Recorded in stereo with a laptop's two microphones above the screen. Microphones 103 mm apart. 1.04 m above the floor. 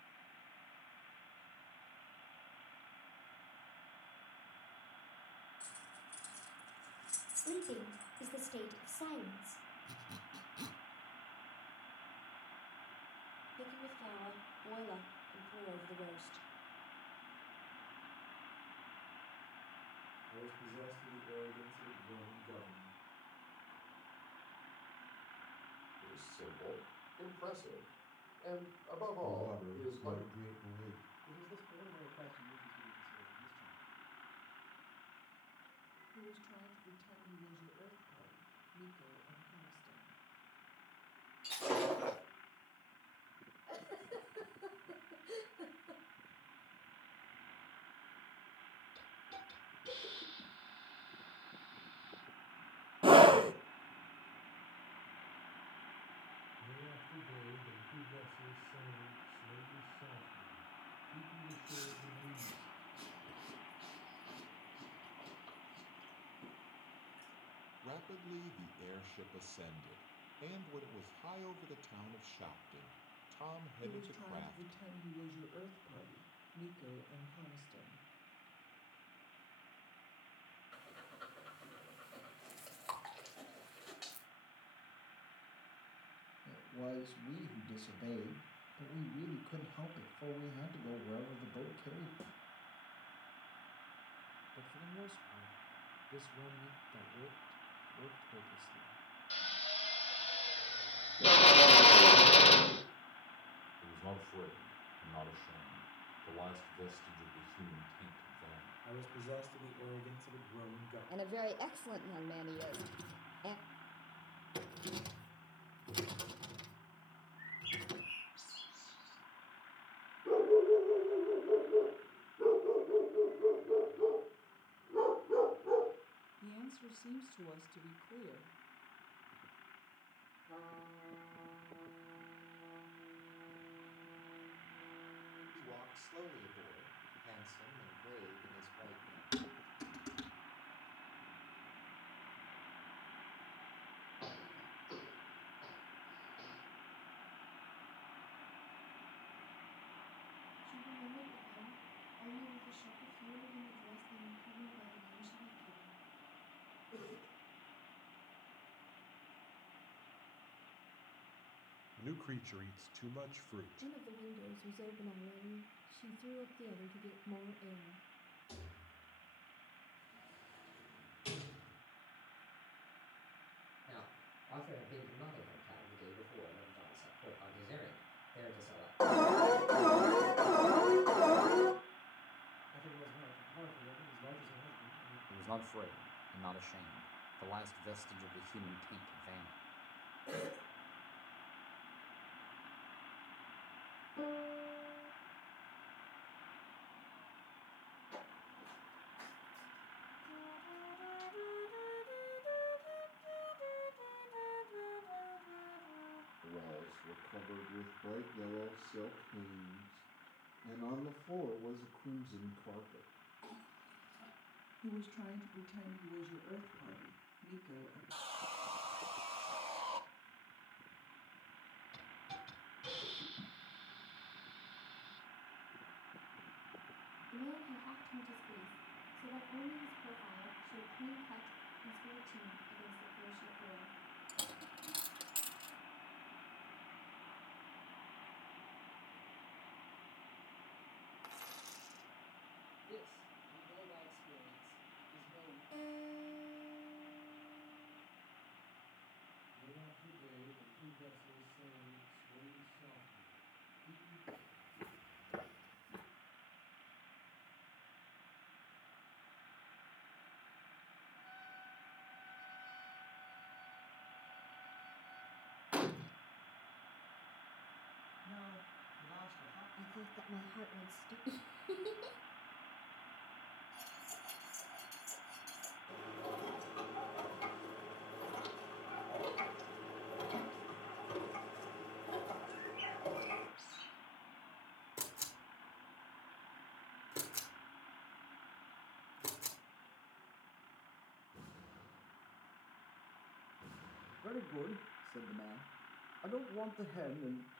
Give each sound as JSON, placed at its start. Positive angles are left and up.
{"t": 5.6, "sound": "keys jangling", "side_deg": 15, "distance_m": 1.7}
{"t": 7.3, "sound": "a woman speaking", "side_deg": 85, "distance_m": 1.7}
{"t": 9.9, "sound": "a zipper", "side_deg": -40, "distance_m": 0.5}
{"t": 13.6, "sound": "a woman speaking", "side_deg": 75, "distance_m": 1.6}
{"t": 20.3, "sound": "a man speaking", "side_deg": -25, "distance_m": 4.0}
{"t": 26.0, "sound": "a man speaking", "side_deg": 35, "distance_m": 6.0}
{"t": 29.2, "sound": "a man speaking", "side_deg": -5, "distance_m": 3.0}
{"t": 31.2, "sound": "a man speaking", "side_deg": 0, "distance_m": 6.0}
{"t": 36.1, "sound": "a woman speaking", "side_deg": 45, "distance_m": 1.8}
{"t": 41.4, "sound": "breaking glass", "side_deg": -5, "distance_m": 5.5}
{"t": 43.7, "sound": "a giggle", "side_deg": -35, "distance_m": 2.0}
{"t": 49.0, "sound": "a hiss", "side_deg": -45, "distance_m": 6.0}
{"t": 53.0, "sound": "a scream", "side_deg": -55, "distance_m": 0.7}
{"t": 56.6, "sound": "a man speaking", "side_deg": 60, "distance_m": 2.5}
{"t": 61.5, "sound": "chewing", "side_deg": -60, "distance_m": 4.5}
{"t": 67.8, "sound": "a man speaking", "side_deg": -80, "distance_m": 0.8}
{"t": 73.8, "sound": "a woman speaking", "side_deg": 45, "distance_m": 2.0}
{"t": 80.7, "sound": "breathing", "side_deg": -5, "distance_m": 2.0}
{"t": 86.5, "sound": "a man speaking", "side_deg": 55, "distance_m": 1.6}
{"t": 92.2, "sound": "a snare drum", "side_deg": -25, "distance_m": 0.8}
{"t": 94.5, "sound": "a man speaking", "side_deg": -50, "distance_m": 0.9}
{"t": 99.3, "sound": "a drill", "side_deg": 85, "distance_m": 0.7}
{"t": 103.8, "sound": "a man speaking", "side_deg": 45, "distance_m": 3.0}
{"t": 108.8, "sound": "a man speaking", "side_deg": 80, "distance_m": 1.6}
{"t": 111.1, "sound": "a woman speaking", "side_deg": -50, "distance_m": 0.7}
{"t": 112.5, "sound": "a rattle", "side_deg": -50, "distance_m": 0.9}
{"t": 117.4, "sound": "a bird", "side_deg": -35, "distance_m": 5.0}
{"t": 120.2, "sound": "a dog barking", "side_deg": 10, "distance_m": 4.5}
{"t": 126.4, "sound": "a woman speaking", "side_deg": 50, "distance_m": 1.0}
{"t": 130.5, "sound": "a trumpet", "side_deg": 15, "distance_m": 1.2}
{"t": 135.5, "sound": "a man speaking", "side_deg": -30, "distance_m": 2.0}
{"t": 139.3, "sound": "dishes clattering", "side_deg": 40, "distance_m": 1.2}
{"t": 144.2, "sound": "footsteps", "side_deg": -5, "distance_m": 6.0}
{"t": 150.6, "sound": "a woman speaking", "side_deg": -10, "distance_m": 8.0}
{"t": 156.9, "sound": "a cough", "side_deg": 70, "distance_m": 1.1}
{"t": 162.0, "sound": "a man speaking", "side_deg": -30, "distance_m": 0.6}
{"t": 163.8, "sound": "a woman speaking", "side_deg": 15, "distance_m": 0.6}
{"t": 168.5, "sound": "a rattle", "side_deg": 65, "distance_m": 1.9}
{"t": 173.9, "sound": "a man speaking", "side_deg": 10, "distance_m": 4.0}
{"t": 179.0, "sound": "an alarm", "side_deg": 30, "distance_m": 1.3}
{"t": 182.7, "sound": "a man speaking", "side_deg": -10, "distance_m": 5.5}
{"t": 185.3, "sound": "a man speaking", "side_deg": -30, "distance_m": 0.6}
{"t": 190.3, "sound": "a cough", "side_deg": -20, "distance_m": 3.0}
{"t": 194.2, "sound": "a piano", "side_deg": 60, "distance_m": 3.5}
{"t": 198.1, "sound": "footsteps", "side_deg": 15, "distance_m": 5.5}
{"t": 200.3, "sound": "a flute", "side_deg": 70, "distance_m": 0.5}
{"t": 206.4, "sound": "a man speaking", "side_deg": 55, "distance_m": 1.6}
{"t": 213.4, "sound": "a clink", "side_deg": 25, "distance_m": 5.5}
{"t": 214.8, "sound": "a woman speaking", "side_deg": 10, "distance_m": 7.0}
{"t": 218.1, "sound": "sawing", "side_deg": -70, "distance_m": 1.1}
{"t": 221.9, "sound": "a hiss", "side_deg": -5, "distance_m": 7.0}
{"t": 227.3, "sound": "a woman speaking", "side_deg": -35, "distance_m": 5.5}
{"t": 234.3, "sound": "a dropped coin", "side_deg": -55, "distance_m": 0.7}
{"t": 241.2, "sound": "a dropped coin", "side_deg": -35, "distance_m": 0.8}
{"t": 242.8, "sound": "a man speaking", "side_deg": -25, "distance_m": 6.5}
{"t": 245.7, "sound": "a guitar", "side_deg": 50, "distance_m": 3.0}
{"t": 249.5, "sound": "a man speaking", "side_deg": 15, "distance_m": 6.0}
{"t": 254.3, "sound": "footsteps", "side_deg": 5, "distance_m": 1.3}
{"t": 261.1, "sound": "a trumpet", "side_deg": -40, "distance_m": 3.0}
{"t": 265.7, "sound": "a gunshot", "side_deg": -15, "distance_m": 0.5}
{"t": 268.2, "sound": "a man speaking", "side_deg": -10, "distance_m": 5.0}
{"t": 269.8, "sound": "a woman speaking", "side_deg": 35, "distance_m": 1.1}
{"t": 271.3, "sound": "a giggle", "side_deg": -35, "distance_m": 1.3}
{"t": 273.7, "sound": "cutlery clinking", "side_deg": -30, "distance_m": 6.0}
{"t": 275.9, "sound": "dishes clattering", "side_deg": 60, "distance_m": 2.0}
{"t": 282.5, "sound": "a bird", "side_deg": 55, "distance_m": 6.0}
{"t": 285.0, "sound": "a camera shutter", "side_deg": -30, "distance_m": 1.6}
{"t": 291.3, "sound": "an explosion", "side_deg": -40, "distance_m": 5.0}
{"t": 294.2, "sound": "a man speaking", "side_deg": 20, "distance_m": 1.6}